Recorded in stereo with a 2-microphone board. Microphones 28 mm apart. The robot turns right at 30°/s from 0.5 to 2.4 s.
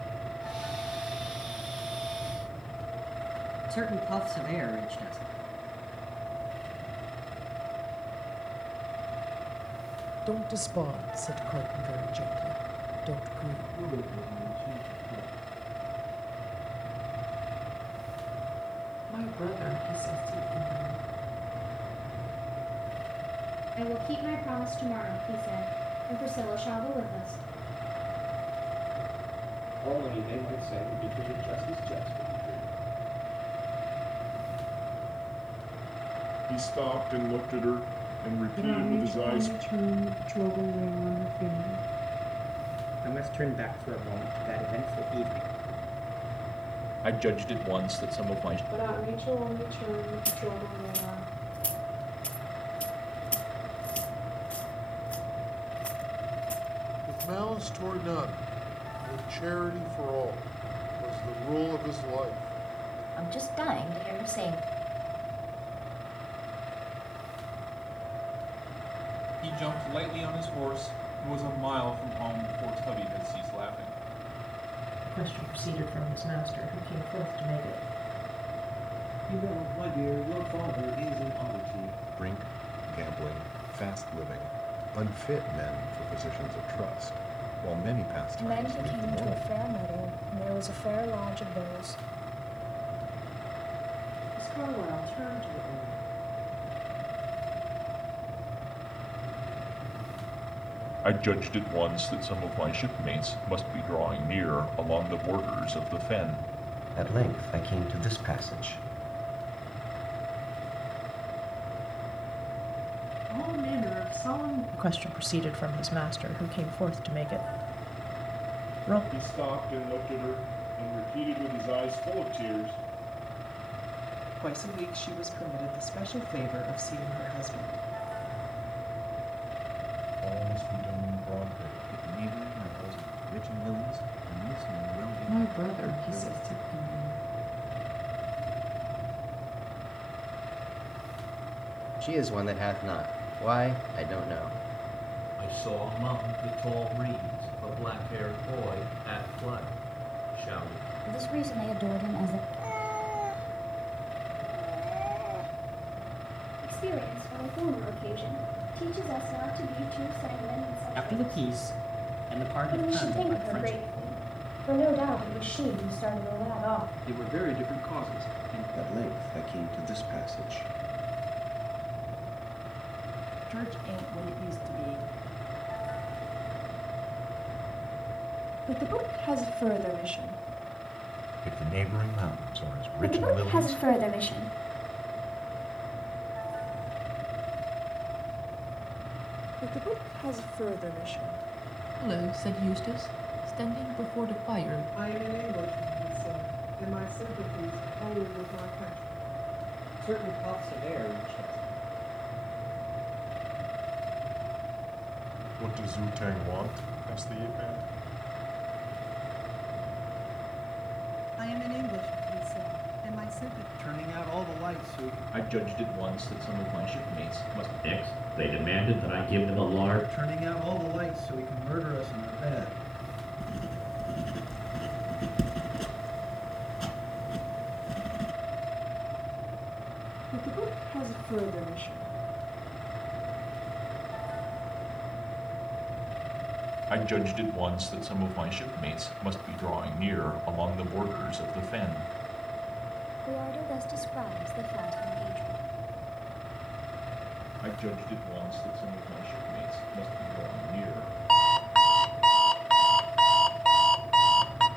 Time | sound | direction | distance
3.7 | a man speaking | 25° left (ahead or behind) | 2.5 m
10.3 | a woman speaking | 5° right (ahead or behind) | 1.1 m
13.8 | a man speaking | 80° left | 9.5 m
19.1 | a woman speaking | 70° left (ahead or behind) | 4 m
23.8 | a woman speaking | 50° left (ahead or behind) | 5.5 m
29.8 | a man speaking | 60° left (ahead or behind) | 9.5 m
36.5 | a man speaking | 20° left (ahead or behind) | 3.5 m
38.6 | a woman speaking | 5° right (ahead or behind) | 5.5 m
43.0 | a man speaking | 15° right (ahead or behind) | 4.5 m
47.0 | a man speaking | 15° right (ahead or behind) | 1.3 m
48.7 | a woman speaking | 75° left (ahead or behind) | 9.5 m
50.2 | a dropped coin | 55° left (ahead or behind) | 0.7 m
57.1 | a man speaking | 25° right (ahead or behind) | 1.1 m
63.2 | a woman speaking | 50° left (ahead or behind) | 2 m
69.4 | a man speaking | 5° right (ahead or behind) | 2 m
75.1 | a woman speaking | 75° left (ahead or behind) | 4.5 m
79.3 | a man speaking | 55° left (ahead or behind) | 7 m
82.2 | a man speaking | 20° left (ahead or behind) | 0.9 m
88.4 | a woman speaking | 10° right (ahead or behind) | 1.2 m
94.4 | a woman speaking | 65° left (ahead or behind) | 5.5 m
101.0 | a man speaking | 40° left (ahead or behind) | 1.1 m
107.0 | a man speaking | 55° left (ahead or behind) | 2.0 m
113.3 | a woman speaking | 75° left (ahead or behind) | 4 m
114.7 | a woman speaking | 10° left (ahead or behind) | 1.4 m
119.1 | a man speaking | 55° left (ahead or behind) | 8 m
124.4 | a woman speaking | 50° left (ahead or behind) | 1.9 m
130.2 | a man speaking | 45° left (ahead or behind) | 1.8 m
131.9 | a man speaking | 25° right (ahead or behind) | 2.5 m
135.3 | a woman speaking | 40° left (ahead or behind) | 4 m
142.0 | a man speaking | 25° left (ahead or behind) | 1.0 m
145.4 | a man speaking | 70° left (ahead or behind) | 4.5 m
151.1 | a woman speaking | 25° left (ahead or behind) | 1.3 m
152.5 | a cat meowing | 80° right | 1.1 m
156.6 | a woman speaking | 65° left (ahead or behind) | 7 m
160.9 | a man speaking | centre (ahead or behind) | 1.9 m
162.7 | a woman speaking | 50° left (ahead or behind) | 2 m
167.1 | a man speaking | 50° left (ahead or behind) | 4 m
168.8 | a man speaking | 15° left (ahead or behind) | 4 m
173.5 | a woman speaking | 10° left (ahead or behind) | 2.5 m
178.7 | a woman speaking | 40° right (ahead or behind) | 1.7 m
181.4 | a man speaking | 45° left (ahead or behind) | 1.3 m
183.0 | a woman speaking | 65° left (ahead or behind) | 1.9 m
189.6 | a woman speaking | 10° left (ahead or behind) | 0.9 m
192.0 | a woman speaking | 5° left (ahead or behind) | 1.5 m
194.9 | a woman speaking | 75° left (ahead or behind) | 7.5 m
200.0 | a man speaking | 40° left (ahead or behind) | 7.5 m
205.6 | a man speaking | 35° right (ahead or behind) | 1.6 m
211.4 | a woman speaking | 15° left (ahead or behind) | 2 m
213.8 | a man speaking | 5° left (ahead or behind) | 1.9 m
215.3 | a man speaking | 40° left (ahead or behind) | 4 m
217.8 | a man speaking | 80° left | 7 m
220.1 | a man speaking | 10° right (ahead or behind) | 4 m
223.4 | writing | 15° left (ahead or behind) | 2.5 m
230.3 | a woman speaking | 65° left (ahead or behind) | 2.5 m
236.9 | a man speaking | 15° right (ahead or behind) | 2.5 m
243.3 | a woman speaking | 35° left (ahead or behind) | 1.6 m
247.6 | a man speaking | 40° left (ahead or behind) | 6 m
251.3 | an alarm clock | 25° left (ahead or behind) | 0.5 m